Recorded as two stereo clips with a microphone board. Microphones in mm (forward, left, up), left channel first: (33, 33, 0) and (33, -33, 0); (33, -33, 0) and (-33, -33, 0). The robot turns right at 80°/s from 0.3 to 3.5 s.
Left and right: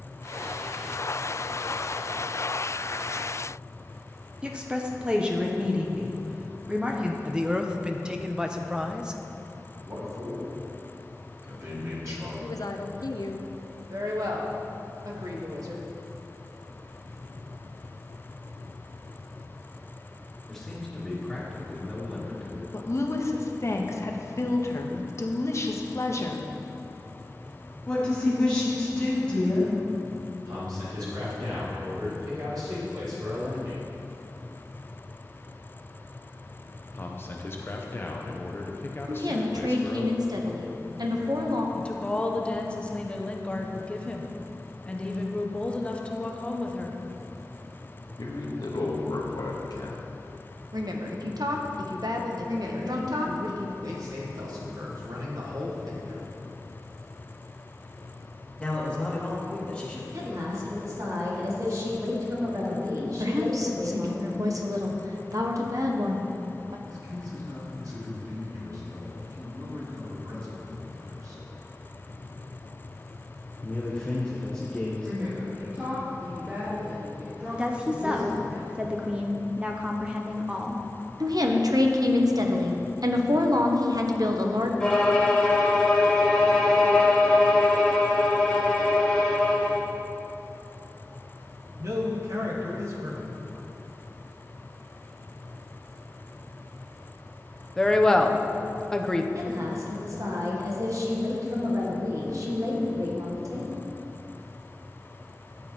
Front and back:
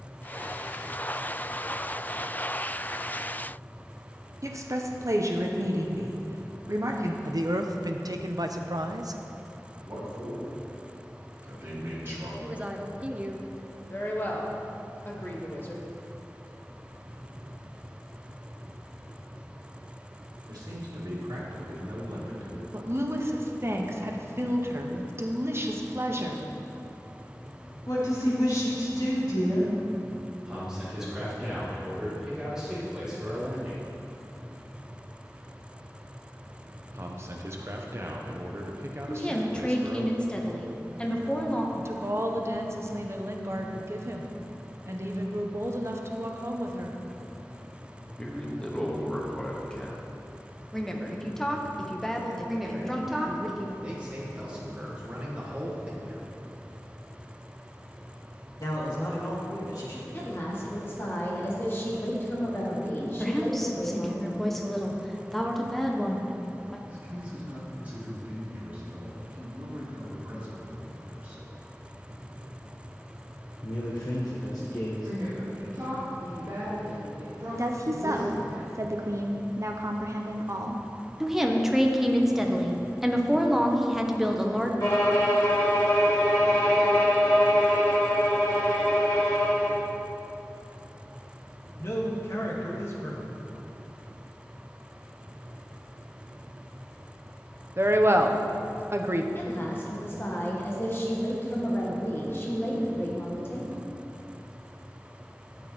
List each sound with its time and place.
4.4 s a woman speaking: 160° right, 0.7 m
7.2 s a man speaking: 165° right, 0.6 m
9.8 s a man speaking: 130° right, 2.5 m
12.4 s a woman speaking: 110° left, 0.7 m
13.9 s a woman speaking: 60° right, 1.4 m
20.5 s a man speaking: 175° right, 1.8 m
22.7 s a woman speaking: 130° left, 0.8 m
27.9 s a woman speaking: 15° left, 3 m
30.5 s a man speaking: 100° right, 2.5 m
36.9 s a man speaking: 140° left, 0.7 m
39.1 s a woman speaking: 75° right, 1.0 m
41.8 s a woman speaking: 155° left, 0.7 m
48.2 s a man speaking: 75° left, 1.3 m
50.7 s a woman speaking: 85° right, 1.0 m
52.5 s a woman speaking: 95° right, 1.3 m
53.8 s a man speaking: 110° right, 1.3 m
58.6 s a man speaking: 15° left, 2.5 m
60.1 s a woman speaking: 55° right, 2 m
63.2 s a woman speaking: 85° right, 0.7 m
66.9 s a man speaking: 115° right, 3 m
73.6 s a man speaking: 15° left, 0.9 m
75.0 s a woman speaking: 150° right, 2.5 m
77.6 s a woman speaking: 160° right, 0.5 m
81.2 s a woman speaking: 95° right, 0.7 m
84.8 s a violin: 10° left, 1.7 m
91.8 s a man speaking: 50° right, 1.5 m
97.8 s a woman speaking: 165° left, 0.6 m
99.3 s a woman speaking: 55° right, 1.2 m